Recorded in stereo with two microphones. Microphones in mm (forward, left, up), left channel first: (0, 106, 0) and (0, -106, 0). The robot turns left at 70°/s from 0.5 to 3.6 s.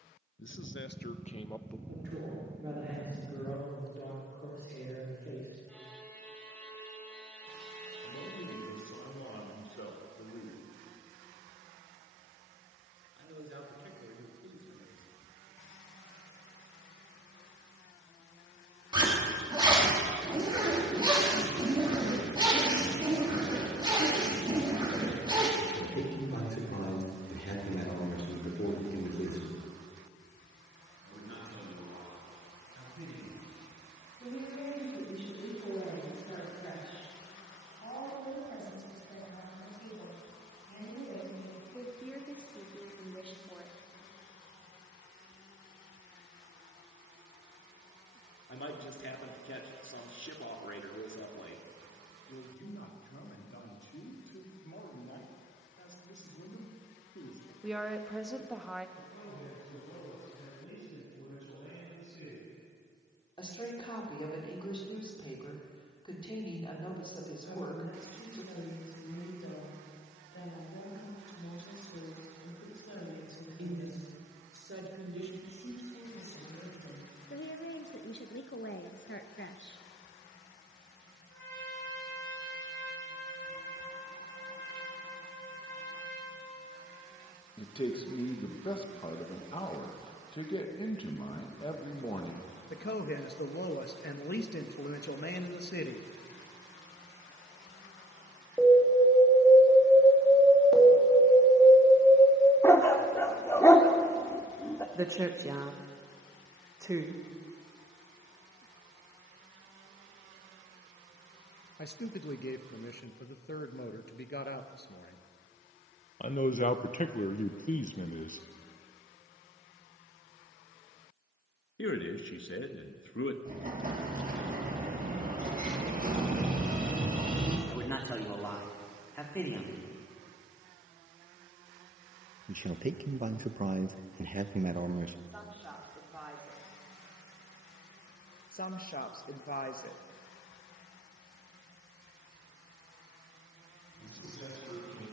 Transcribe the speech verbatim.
This disaster came up with Red Hands grew up with dark crosshair and fate. Among the leaders, John himself, the leader. I know he's out particularly who pleased with us. Taking by surprise, the heavy metal armors from the board indicated. The weekend we should leap away and start fresh. All over the presence of the constant people, and in the way with fears of speaking and wish for it. I might just happen to catch some ship operator who is up late. Will you not come and dine too till tomorrow night? Asked Missus Wyndham. Who is it? We are at present behind. A stray copy of an English newspaper containing a notice of his work. So we arranged that we should leak away and start fresh. It takes me the best part of an hour to get into mine every morning. The Kohen is the lowest and least influential man in the city. The churchyard. Two. I stupidly gave permission for the third motor to be got out this morning. I knows how particular you pleaseman is. Here it is, she said, and threw it. I would not tell you a lie. Have pity on me. We shall take him by surprise and have him at our mercy. Some shops advise it. Some shops advise it.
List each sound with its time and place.
0.4 s a man speaking: 90° left, 0.7 m; by 1.8 s straight ahead, 0.7 m
1.9 s a man speaking: 105° right, 3.5 m; by 5.6 s 135° left, 3.5 m
5.7 s a violin: 5° left (ahead or behind), 3.5 m
8.0 s a man speaking: 65° left (ahead or behind), 3 m
13.2 s a man speaking: 70° right (ahead or behind), 2.5 m
18.9 s a zipper: 20° right (ahead or behind), 2.5 m
25.6 s a man speaking: 55° left (ahead or behind), 3 m
31.0 s a man speaking: 85° right, 6 m
34.2 s a woman speaking: 25° left (ahead or behind), 7 m
37.8 s a woman speaking: 40° left (ahead or behind), 6 m
41.7 s a woman speaking: 5° left (ahead or behind), 2.0 m
48.5 s a man speaking: 65° left (ahead or behind), 1.9 m
52.3 s a man speaking: 60° left (ahead or behind), 2 m
57.6 s a woman speaking: 5° right (ahead or behind), 1.1 m
59.0 s a man speaking: 60° left (ahead or behind), 6 m
63.4 s a woman speaking: 25° left (ahead or behind), 3 m
67.4 s a woman speaking: 85° left, 5 m
73.6 s a woman speaking: 85° right, 3 m
75.4 s a woman speaking: 35° left (ahead or behind), 4.5 m
77.3 s a woman speaking: 60° left (ahead or behind), 0.9 m
81.3 s a trumpet: 65° left (ahead or behind), 5 m
87.6 s a man speaking: 25° left (ahead or behind), 1.4 m
92.7 s a man speaking: 50° left (ahead or behind), 0.9 m
98.6 s an alarm: centre (ahead or behind), 3 m
102.6 s a dog barking: 10° left (ahead or behind), 1.0 m
105.0 s a woman speaking: 15° right (ahead or behind), 1.1 m
111.8 s a man speaking: 50° left (ahead or behind), 0.8 m
116.2 s a man speaking: 40° left (ahead or behind), 0.7 m
121.8 s a man speaking: 65° left (ahead or behind), 0.9 m
123.5 s an explosion: 40° right (ahead or behind), 1.9 m
127.7 s a man speaking: 10° left (ahead or behind), 2 m
132.5 s a man speaking: 35° right (ahead or behind), 0.7 m
135.3 s a woman speaking: 5° right (ahead or behind), 2.5 m
138.5 s a woman speaking: 45° left (ahead or behind), 0.9 m
144.0 s a man speaking: 80° left, 7.5 m